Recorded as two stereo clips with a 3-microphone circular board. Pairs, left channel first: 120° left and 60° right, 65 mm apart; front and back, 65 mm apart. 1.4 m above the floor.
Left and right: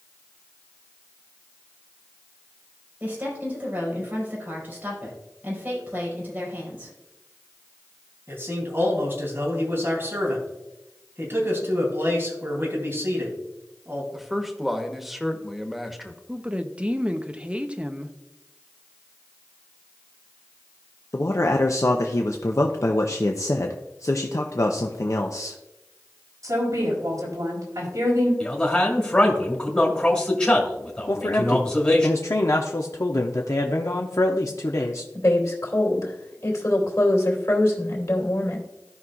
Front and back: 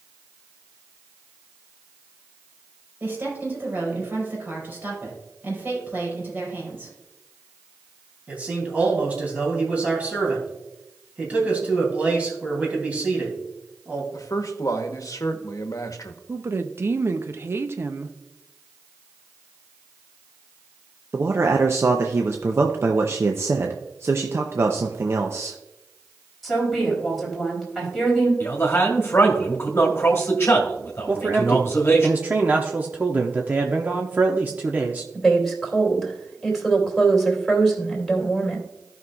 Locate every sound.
3.0 s a woman speaking: 120° right, 4.5 m
8.3 s a man speaking: 110° right, 3 m
14.1 s a man speaking: 30° left, 1.0 m
16.3 s a woman speaking: 130° right, 0.7 m
21.1 s a man speaking: 140° left, 0.6 m
26.4 s a woman speaking: 90° right, 3.5 m
28.4 s a man speaking: 55° left, 1.5 m
31.1 s a man speaking: 125° left, 0.7 m
35.1 s a woman speaking: 85° left, 2.5 m